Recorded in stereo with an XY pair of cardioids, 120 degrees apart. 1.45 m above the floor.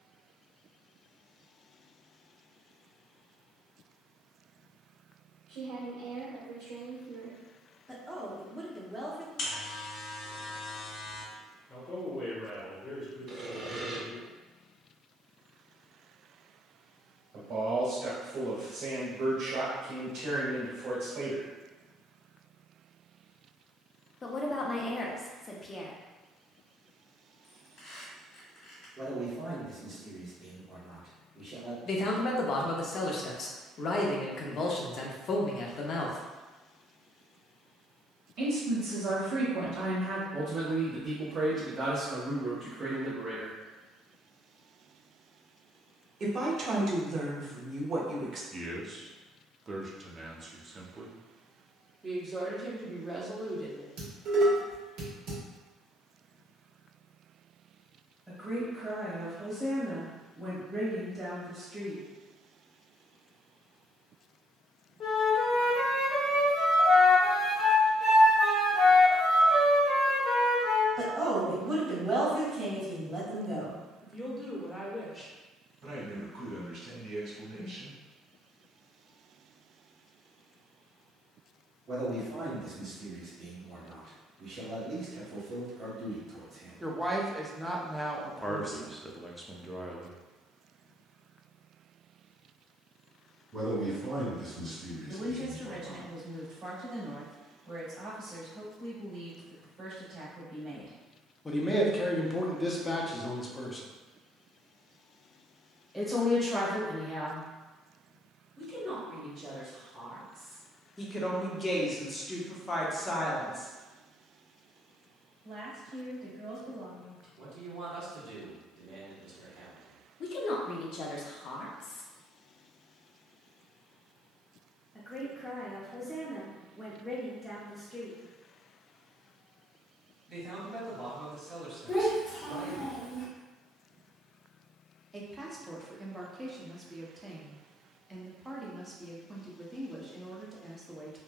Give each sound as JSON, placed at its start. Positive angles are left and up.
{"t": 5.5, "sound": "a woman speaking", "azimuth_deg": -70, "distance_m": 1.4}
{"t": 7.9, "sound": "a woman speaking", "azimuth_deg": -5, "distance_m": 0.8}
{"t": 9.4, "sound": "a buzzer", "azimuth_deg": 60, "distance_m": 0.6}
{"t": 11.7, "sound": "a man speaking", "azimuth_deg": 30, "distance_m": 0.9}
{"t": 13.3, "sound": "sawing", "azimuth_deg": -25, "distance_m": 1.8}
{"t": 17.3, "sound": "a man speaking", "azimuth_deg": -60, "distance_m": 1.5}
{"t": 24.2, "sound": "a woman speaking", "azimuth_deg": 30, "distance_m": 0.6}
{"t": 27.4, "sound": "a squeak", "azimuth_deg": 60, "distance_m": 1.2}
{"t": 29.0, "sound": "a man speaking", "azimuth_deg": -25, "distance_m": 1.1}
{"t": 31.9, "sound": "a man speaking", "azimuth_deg": 55, "distance_m": 0.6}
{"t": 38.4, "sound": "a woman speaking", "azimuth_deg": -55, "distance_m": 0.9}
{"t": 40.3, "sound": "a man speaking", "azimuth_deg": -35, "distance_m": 0.8}
{"t": 46.2, "sound": "a woman speaking", "azimuth_deg": -35, "distance_m": 0.8}
{"t": 48.5, "sound": "a man speaking", "azimuth_deg": -25, "distance_m": 0.6}
{"t": 52.0, "sound": "a woman speaking", "azimuth_deg": -20, "distance_m": 1.0}
{"t": 54.0, "sound": "dishes clattering", "azimuth_deg": -65, "distance_m": 1.3}
{"t": 58.3, "sound": "a woman speaking", "azimuth_deg": -5, "distance_m": 1.2}
{"t": 65.0, "sound": "a flute", "azimuth_deg": 60, "distance_m": 0.9}
{"t": 71.0, "sound": "a woman speaking", "azimuth_deg": -30, "distance_m": 1.7}
{"t": 74.0, "sound": "a woman speaking", "azimuth_deg": 10, "distance_m": 0.9}
{"t": 75.8, "sound": "a man speaking", "azimuth_deg": -60, "distance_m": 1.6}
{"t": 81.9, "sound": "a man speaking", "azimuth_deg": -40, "distance_m": 1.4}
{"t": 86.8, "sound": "a woman speaking", "azimuth_deg": 0, "distance_m": 0.5}
{"t": 88.4, "sound": "a man speaking", "azimuth_deg": 0, "distance_m": 0.5}
{"t": 93.5, "sound": "a man speaking", "azimuth_deg": -30, "distance_m": 1.9}
{"t": 95.1, "sound": "a woman speaking", "azimuth_deg": -50, "distance_m": 1.5}
{"t": 101.5, "sound": "a man speaking", "azimuth_deg": 20, "distance_m": 0.6}
{"t": 105.9, "sound": "a woman speaking", "azimuth_deg": 5, "distance_m": 1.1}
{"t": 108.6, "sound": "a woman speaking", "azimuth_deg": -30, "distance_m": 1.4}
{"t": 111.0, "sound": "a woman speaking", "azimuth_deg": 25, "distance_m": 0.8}
{"t": 115.4, "sound": "a woman speaking", "azimuth_deg": -50, "distance_m": 1.5}
{"t": 117.4, "sound": "a man speaking", "azimuth_deg": -65, "distance_m": 1.1}
{"t": 120.2, "sound": "a woman speaking", "azimuth_deg": 65, "distance_m": 0.6}
{"t": 125.0, "sound": "a woman speaking", "azimuth_deg": 5, "distance_m": 0.6}
{"t": 130.3, "sound": "a man speaking", "azimuth_deg": -30, "distance_m": 1.8}
{"t": 131.9, "sound": "a child speaking", "azimuth_deg": 50, "distance_m": 1.0}
{"t": 135.1, "sound": "a woman speaking", "azimuth_deg": -10, "distance_m": 0.7}